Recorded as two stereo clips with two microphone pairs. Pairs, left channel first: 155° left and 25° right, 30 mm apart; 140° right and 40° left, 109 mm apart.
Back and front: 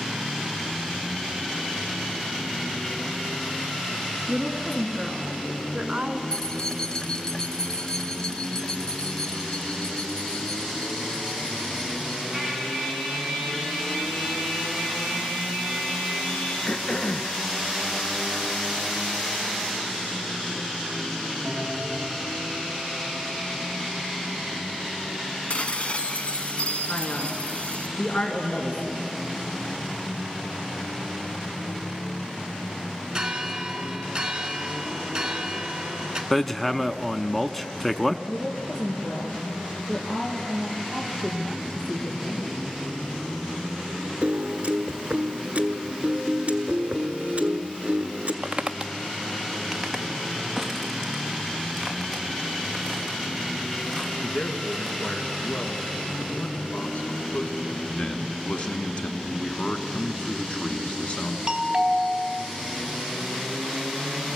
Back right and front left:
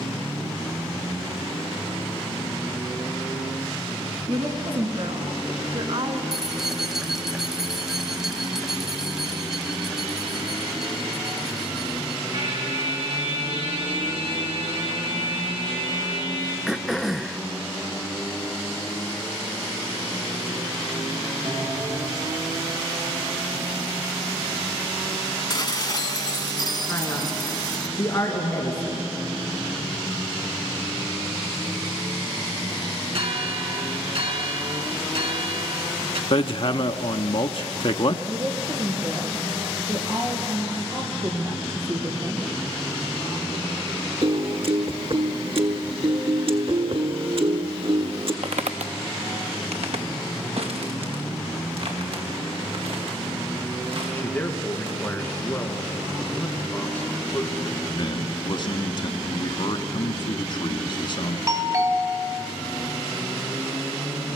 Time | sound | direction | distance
4.3 | a woman speaking | 75° left | 2.5 m
6.3 | keys jangling | 115° left | 0.7 m
12.3 | a trumpet | 75° left | 4.5 m
16.7 | throat clearing | 125° left | 0.7 m
21.4 | a piano | 80° left | 8.5 m
25.5 | dishes clattering | straight behind | 1.1 m
26.9 | a man speaking | 160° left | 3.5 m
33.1 | a bell | 45° left | 2 m
36.3 | hammering | 120° right | 0.6 m
38.3 | a woman speaking | 100° left | 4 m
44.2 | a piano | 15° left | 1.2 m
48.4 | footsteps | 35° left | 0.9 m
54.1 | a man speaking | 145° left | 3 m
57.9 | a man speaking | 170° right | 2 m
61.5 | a doorbell | 20° left | 2.0 m